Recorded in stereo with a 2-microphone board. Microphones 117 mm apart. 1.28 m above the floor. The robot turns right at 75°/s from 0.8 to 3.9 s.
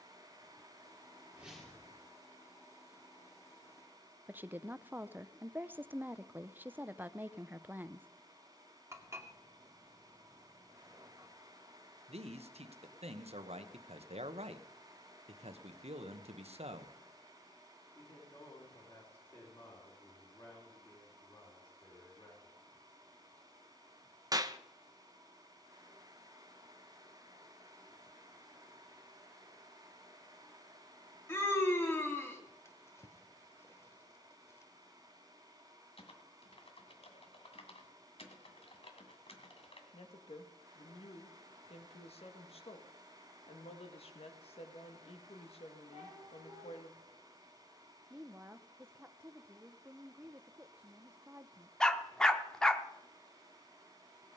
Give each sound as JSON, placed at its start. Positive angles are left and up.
{"t": 1.3, "sound": "a whoosh", "azimuth_deg": -15, "distance_m": 2.5}
{"t": 4.3, "sound": "a woman speaking", "side_deg": -15, "distance_m": 0.5}
{"t": 8.9, "sound": "dishes clattering", "side_deg": -25, "distance_m": 2.0}
{"t": 12.1, "sound": "a man speaking", "side_deg": -65, "distance_m": 0.9}
{"t": 17.9, "sound": "a man speaking", "side_deg": 35, "distance_m": 3.5}
{"t": 24.3, "sound": "a clap", "side_deg": -35, "distance_m": 0.7}
{"t": 31.3, "sound": "a scream", "side_deg": 20, "distance_m": 3.0}
{"t": 32.6, "sound": "a drawer", "side_deg": 25, "distance_m": 1.1}
{"t": 36.0, "sound": "typing on a keyboard", "side_deg": 55, "distance_m": 2.0}
{"t": 39.9, "sound": "a woman speaking", "side_deg": 60, "distance_m": 1.5}
{"t": 45.9, "sound": "a cat meowing", "side_deg": 80, "distance_m": 9.5}
{"t": 48.1, "sound": "a woman speaking", "side_deg": -20, "distance_m": 0.6}
{"t": 51.8, "sound": "a dog barking", "side_deg": 5, "distance_m": 0.9}